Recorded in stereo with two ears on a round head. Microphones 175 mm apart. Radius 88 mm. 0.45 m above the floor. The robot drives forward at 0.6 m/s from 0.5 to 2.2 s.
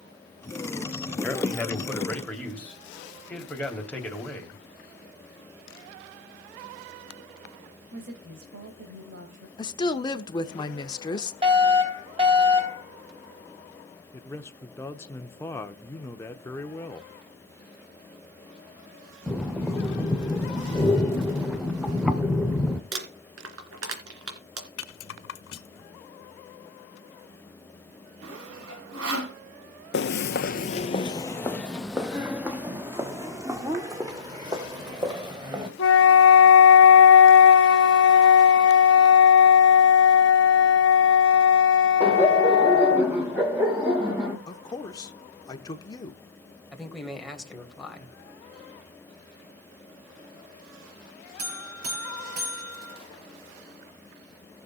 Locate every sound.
1.2 s a man speaking: 10° left (ahead or behind), 2.5 m; by 4.6 s 5° left (ahead or behind), 3 m
7.9 s a woman speaking: 60° right (ahead or behind), 2 m
9.6 s a woman speaking: 20° left (ahead or behind), 0.9 m
11.4 s a fire alarm: 25° right (ahead or behind), 4 m
14.1 s a man speaking: 10° left (ahead or behind), 0.7 m
19.3 s breathing: centre (ahead or behind), 1.1 m
22.9 s crumpling: 80° right, 3 m
24.8 s a rattle: 65° left (ahead or behind), 1.1 m
28.2 s sawing: 75° right (ahead or behind), 3 m
29.9 s footsteps: 55° left (ahead or behind), 0.7 m; by 35.7 s 20° right (ahead or behind), 3 m
35.8 s a flute: 65° left (ahead or behind), 1.8 m
42.0 s laughter: 5° right (ahead or behind), 1.7 m
44.5 s a man speaking: 20° left (ahead or behind), 1.1 m
46.7 s a man speaking: centre (ahead or behind), 2.5 m
51.4 s a buzzer: 75° right (ahead or behind), 7 m